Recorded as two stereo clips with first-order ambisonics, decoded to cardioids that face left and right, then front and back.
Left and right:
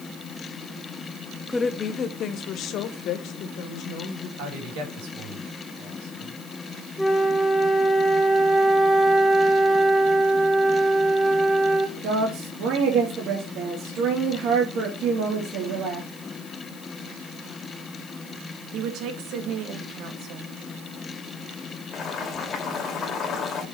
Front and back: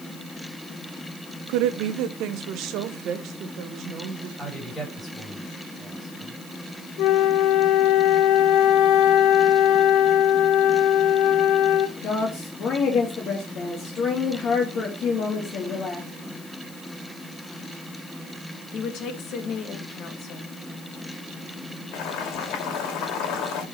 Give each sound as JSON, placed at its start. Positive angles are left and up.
{"t": 1.5, "sound": "a woman speaking", "azimuth_deg": 175, "distance_m": 0.5}
{"t": 4.4, "sound": "a man speaking", "azimuth_deg": -85, "distance_m": 4.5}
{"t": 7.0, "sound": "a flute", "azimuth_deg": 5, "distance_m": 0.7}
{"t": 12.0, "sound": "a woman speaking", "azimuth_deg": -50, "distance_m": 2.5}
{"t": 18.7, "sound": "a woman speaking", "azimuth_deg": -50, "distance_m": 1.5}
{"t": 21.9, "sound": "boiling", "azimuth_deg": 25, "distance_m": 2.5}